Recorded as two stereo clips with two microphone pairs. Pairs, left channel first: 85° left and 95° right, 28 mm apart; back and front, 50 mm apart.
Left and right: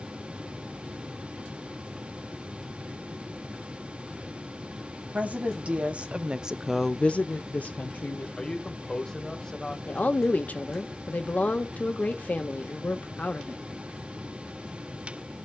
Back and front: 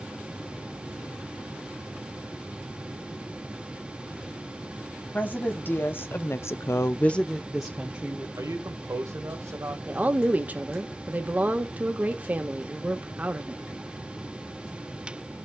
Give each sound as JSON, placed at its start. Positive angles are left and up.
{"t": 5.1, "sound": "a woman speaking", "azimuth_deg": -130, "distance_m": 2.0}
{"t": 8.4, "sound": "a man speaking", "azimuth_deg": 15, "distance_m": 1.6}
{"t": 9.9, "sound": "a woman speaking", "azimuth_deg": 55, "distance_m": 1.3}